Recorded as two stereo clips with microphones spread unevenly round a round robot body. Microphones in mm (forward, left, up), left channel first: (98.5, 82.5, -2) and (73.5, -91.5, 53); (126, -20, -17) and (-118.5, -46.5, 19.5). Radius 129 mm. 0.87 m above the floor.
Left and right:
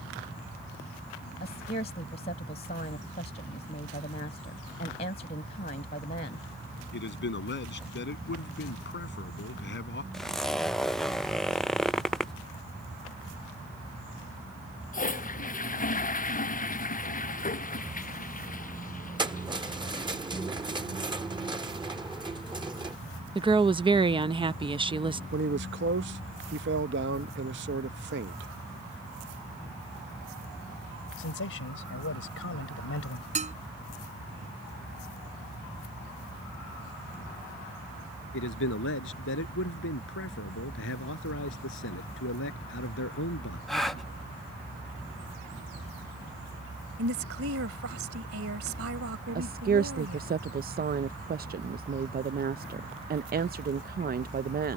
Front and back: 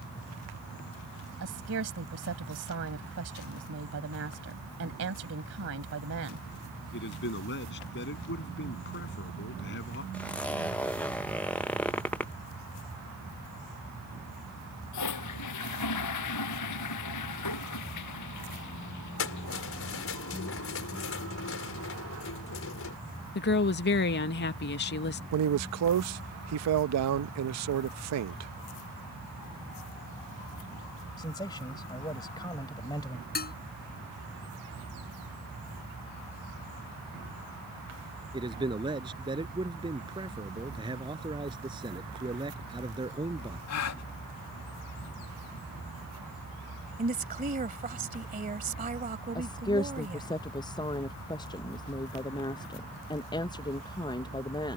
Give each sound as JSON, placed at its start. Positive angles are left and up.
{"t": 1.4, "sound": "a woman speaking", "azimuth_deg": 145}
{"t": 6.9, "sound": "a man speaking", "azimuth_deg": 60}
{"t": 10.1, "sound": "a zipper", "azimuth_deg": 60}
{"t": 14.9, "sound": "a toilet flushing", "azimuth_deg": 35}
{"t": 19.2, "sound": "keys jangling", "azimuth_deg": -30}
{"t": 23.4, "sound": "a woman speaking", "azimuth_deg": -25}
{"t": 25.3, "sound": "a man speaking", "azimuth_deg": -145}
{"t": 31.2, "sound": "a man speaking", "azimuth_deg": 85}
{"t": 33.4, "sound": "dishes clattering", "azimuth_deg": -50}
{"t": 38.3, "sound": "a man speaking", "azimuth_deg": 110}
{"t": 43.7, "sound": "a gasp", "azimuth_deg": 0}
{"t": 47.0, "sound": "a woman speaking", "azimuth_deg": -115}
{"t": 49.4, "sound": "a woman speaking", "azimuth_deg": -50}